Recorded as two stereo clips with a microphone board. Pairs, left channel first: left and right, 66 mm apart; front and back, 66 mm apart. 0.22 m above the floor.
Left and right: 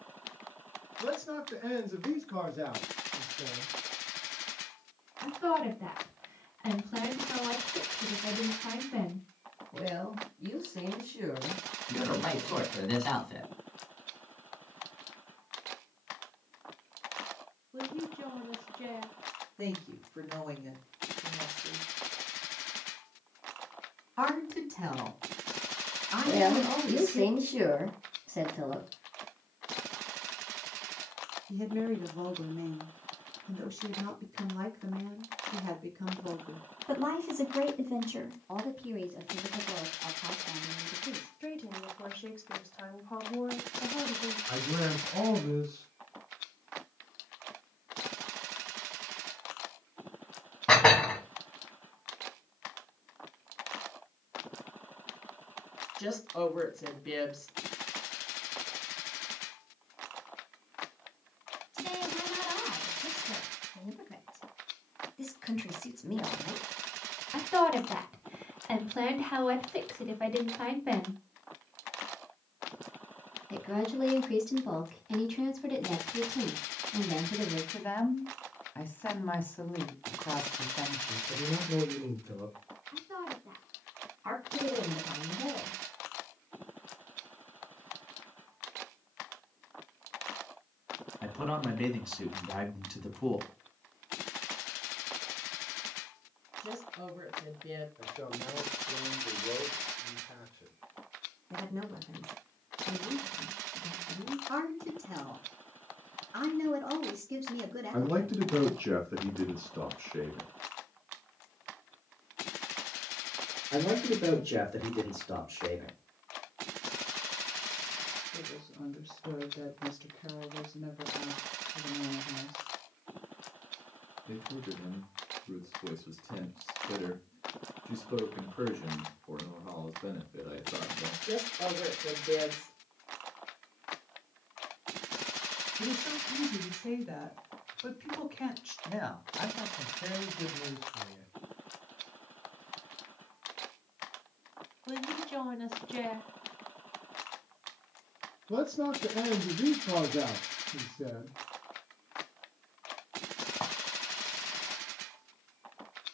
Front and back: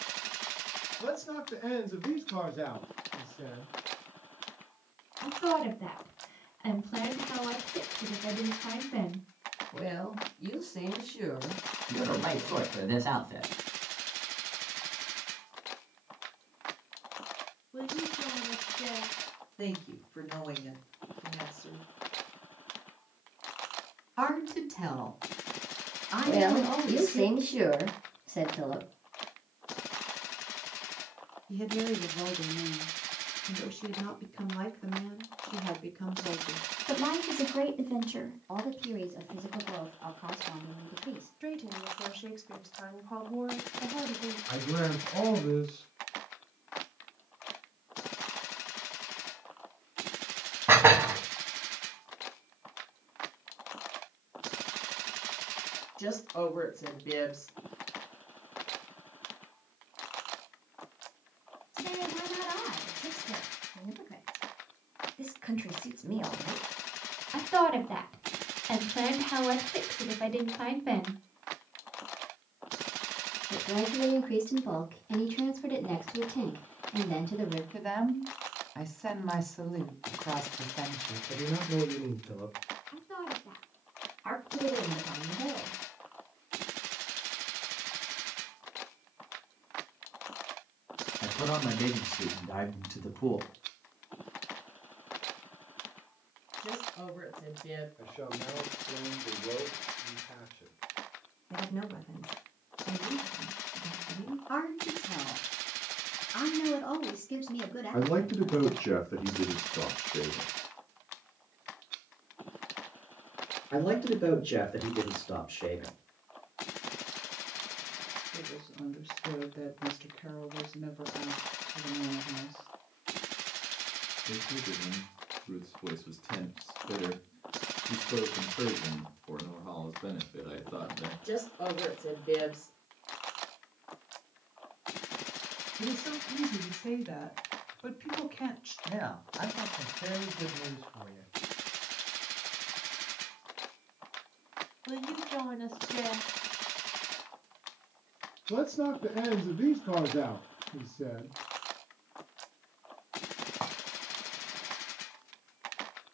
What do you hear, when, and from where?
1.0 s a man speaking: 25° right, 2.5 m; by 3.7 s 90° right, 3 m
5.2 s a woman speaking: 40° right, 3 m
9.7 s a woman speaking: 85° right, 1.1 m
11.9 s a man speaking: 165° left, 1.6 m
17.7 s a woman speaking: 65° right, 2.5 m
19.6 s a woman speaking: 55° right, 3 m
24.2 s a woman speaking: 115° right, 1.6 m
26.2 s a woman speaking: 125° right, 1.3 m
31.5 s a woman speaking: 80° right, 2.5 m
36.9 s a woman speaking: 120° right, 1.5 m
38.5 s a woman speaking: 145° right, 1.3 m
41.4 s a woman speaking: 90° left, 1.0 m
44.5 s a man speaking: 80° right, 2 m
50.7 s dishes clattering: 160° left, 1.0 m
56.0 s a woman speaking: 5° right, 1.3 m
61.7 s a woman speaking: 5° left, 1.3 m
65.2 s a woman speaking: 175° left, 1.0 m
67.3 s a woman speaking: 105° right, 1.0 m
73.5 s a woman speaking: 15° right, 1.6 m
77.7 s a woman speaking: 85° left, 1.2 m
81.3 s a man speaking: 90° right, 2.0 m
82.9 s a woman speaking: 65° right, 2 m
84.2 s a woman speaking: 100° right, 2.0 m
91.2 s a man speaking: 15° right, 1.4 m
96.6 s a woman speaking: 85° right, 3.5 m
98.0 s a man speaking: 55° right, 3 m
101.5 s a woman speaking: 55° right, 2.0 m
104.5 s a woman speaking: 60° right, 2.5 m
107.9 s a man speaking: 40° right, 2.5 m
113.7 s a man speaking: 65° right, 3 m
118.3 s a woman speaking: 90° right, 3 m
124.3 s a man speaking: 95° right, 2.5 m
131.2 s a woman speaking: 50° right, 2.5 m
135.8 s a woman speaking: 40° right, 1.6 m
138.8 s a man speaking: 175° left, 1.0 m
144.9 s a woman speaking: 35° left, 1.0 m
148.5 s a man speaking: 70° right, 2.5 m
153.6 s a clink: 65° left, 0.8 m